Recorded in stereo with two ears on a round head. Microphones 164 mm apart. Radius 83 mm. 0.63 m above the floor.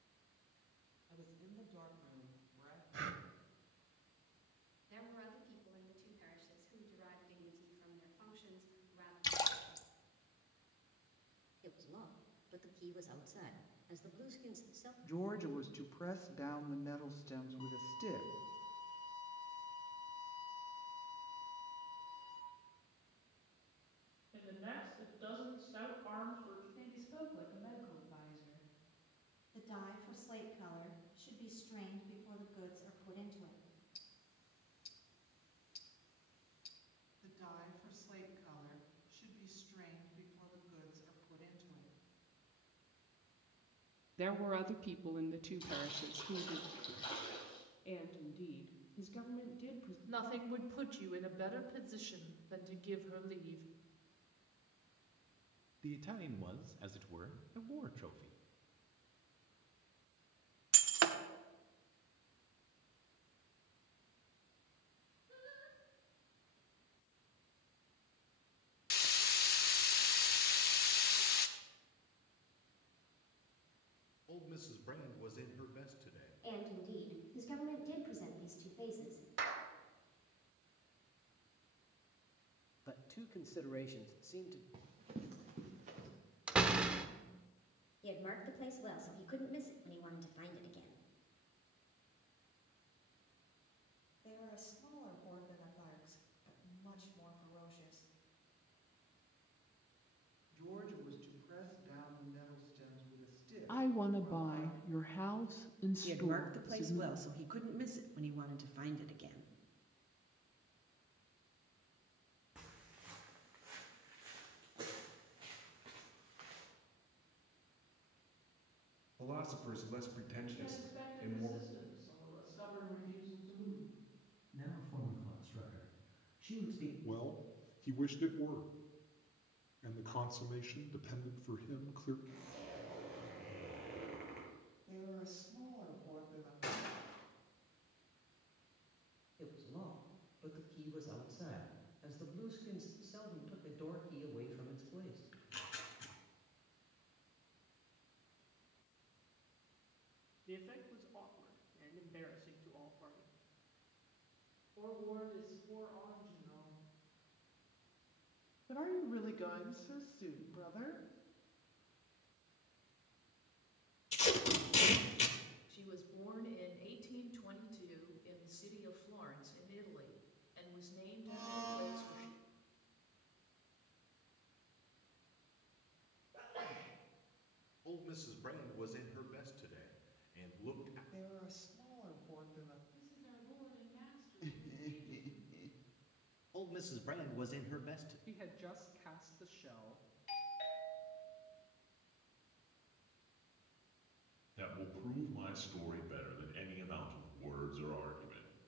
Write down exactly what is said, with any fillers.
I was in the dark room where I heard, There were other people in the two parishes who derived dignity from their functions rather than their faith. It was locked, but the key was outside. As the Blueskins self Georgia was to press down the nettle stems with a stick. In the next, a dozen stout arms were. And he spoke like a medical advisor. The dye for slate color should be strained before the goods are put into it. The dye for slate color should be strained before the goods are put into it. There were other people in the two parishes who did, and indeed, his government did. Pres- Nothing would put you in a better position than to give her leave. The Italian was, as it were, a war trophy. Old Missus Brand was in her best today. And indeed, his government did present these two phases. But two considerations seemed to... He had marked the place well so he couldn't miss it when he wanted to find it again. They were a smaller horde than the Tharks, but much more ferocious. Georgia was to press down the nettle stems with a stick. I want to buy your house and store. He had marked the place well so he couldn't miss it when he wanted to find it again. Philosophers less pretentious and more resistance or a stubborn refusal to move. Now a former clock strucker. She would speak. Well, he wished it were. And the consummation depended for him clear. They were a smaller horde than the. It was locked, but the key was outside, as the Blueskins seldom took a door key away from its place. The effect was awkward and embarrassing to all parties. Forewarned is forearmed, you know. But are you really going so soon, brother? She was born in eighteen twenty-two in the city of Florence in Italy and was named after the place where she... Old Missus Brand was in her best today and looked at... They were a smaller horde than the... This is our Lord and Master. Old Missus Brand was in her best... He had just cast the shell. That will prove my story better than any amount of words or argument.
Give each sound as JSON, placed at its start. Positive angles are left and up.
{"t": 1.1, "sound": "a woman speaking", "side_deg": -30, "distance_m": 5.0}
{"t": 2.9, "sound": "breathing", "side_deg": -65, "distance_m": 0.9}
{"t": 4.9, "sound": "a woman speaking", "side_deg": -65, "distance_m": 5.0}
{"t": 9.2, "sound": "a splash", "side_deg": 20, "distance_m": 0.6}
{"t": 11.6, "sound": "a woman speaking", "side_deg": -50, "distance_m": 1.5}
{"t": 15.0, "sound": "a woman speaking", "side_deg": 15, "distance_m": 0.9}
{"t": 17.6, "sound": "a violin", "side_deg": 35, "distance_m": 1.5}
{"t": 24.3, "sound": "a woman speaking", "side_deg": -25, "distance_m": 3.0}
{"t": 26.8, "sound": "a woman speaking", "side_deg": 25, "distance_m": 4.5}
{"t": 29.5, "sound": "a woman speaking", "side_deg": 30, "distance_m": 3.5}
{"t": 34.0, "sound": "ticking", "side_deg": 60, "distance_m": 1.1}
{"t": 37.2, "sound": "a woman speaking", "side_deg": -75, "distance_m": 4.0}
{"t": 44.2, "sound": "a woman speaking", "side_deg": -35, "distance_m": 0.6}
{"t": 45.6, "sound": "a splash", "side_deg": 30, "distance_m": 3.0}
{"t": 47.9, "sound": "a woman speaking", "side_deg": 35, "distance_m": 1.2}
{"t": 50.1, "sound": "a woman speaking", "side_deg": -60, "distance_m": 1.6}
{"t": 55.8, "sound": "a man speaking", "side_deg": -30, "distance_m": 0.6}
{"t": 60.7, "sound": "breaking glass", "side_deg": -70, "distance_m": 0.8}
{"t": 65.3, "sound": "singing", "side_deg": -25, "distance_m": 4.0}
{"t": 68.9, "sound": "frying", "side_deg": 55, "distance_m": 0.8}
{"t": 74.3, "sound": "a man speaking", "side_deg": 50, "distance_m": 1.4}
{"t": 76.4, "sound": "a woman speaking", "side_deg": 15, "distance_m": 4.5}
{"t": 79.4, "sound": "a clap", "side_deg": -65, "distance_m": 2.0}
{"t": 82.9, "sound": "a man speaking", "side_deg": 15, "distance_m": 0.8}
{"t": 84.7, "sound": "running footsteps", "side_deg": -30, "distance_m": 2.5}
{"t": 86.5, "sound": "a door slam", "side_deg": -5, "distance_m": 0.9}
{"t": 88.0, "sound": "a woman speaking", "side_deg": 35, "distance_m": 2.0}
{"t": 94.2, "sound": "a woman speaking", "side_deg": 35, "distance_m": 3.0}
{"t": 100.5, "sound": "a woman speaking", "side_deg": -65, "distance_m": 5.5}
{"t": 103.7, "sound": "a woman speaking", "side_deg": 15, "distance_m": 0.6}
{"t": 106.0, "sound": "a woman speaking", "side_deg": -40, "distance_m": 1.0}
{"t": 112.5, "sound": "footsteps", "side_deg": -5, "distance_m": 3.5}
{"t": 119.2, "sound": "a man speaking", "side_deg": -45, "distance_m": 3.0}
{"t": 120.5, "sound": "a woman speaking", "side_deg": 30, "distance_m": 7.5}
{"t": 124.5, "sound": "a man speaking", "side_deg": -5, "distance_m": 4.0}
{"t": 127.0, "sound": "a man speaking", "side_deg": 45, "distance_m": 1.0}
{"t": 132.3, "sound": "a zipper", "side_deg": -5, "distance_m": 5.5}
{"t": 134.9, "sound": "a woman speaking", "side_deg": -20, "distance_m": 4.0}
{"t": 136.6, "sound": "a gunshot", "side_deg": 60, "distance_m": 2.0}
{"t": 139.4, "sound": "a woman speaking", "side_deg": -5, "distance_m": 2.5}
{"t": 145.3, "sound": "tearing paper", "side_deg": 75, "distance_m": 2.5}
{"t": 150.5, "sound": "a man speaking", "side_deg": 0, "distance_m": 1.5}
{"t": 154.8, "sound": "a woman speaking", "side_deg": -20, "distance_m": 2.0}
{"t": 158.7, "sound": "a woman speaking", "side_deg": 30, "distance_m": 1.1}
{"t": 164.1, "sound": "tape being pulled", "side_deg": 40, "distance_m": 1.1}
{"t": 165.7, "sound": "a woman speaking", "side_deg": 70, "distance_m": 2.5}
{"t": 171.3, "sound": "a blender", "side_deg": -15, "distance_m": 2.0}
{"t": 176.3, "sound": "a sneeze", "side_deg": -35, "distance_m": 2.5}
{"t": 177.8, "sound": "a man speaking", "side_deg": 55, "distance_m": 1.7}
{"t": 181.1, "sound": "a woman speaking", "side_deg": 0, "distance_m": 3.0}
{"t": 182.9, "sound": "a woman speaking", "side_deg": 30, "distance_m": 6.5}
{"t": 184.4, "sound": "laughter", "side_deg": 20, "distance_m": 1.0}
{"t": 186.5, "sound": "a man speaking", "side_deg": 40, "distance_m": 1.1}
{"t": 188.3, "sound": "a woman speaking", "side_deg": -5, "distance_m": 1.0}
{"t": 190.3, "sound": "a doorbell", "side_deg": 45, "distance_m": 3.5}
{"t": 194.6, "sound": "a man speaking", "side_deg": -40, "distance_m": 3.0}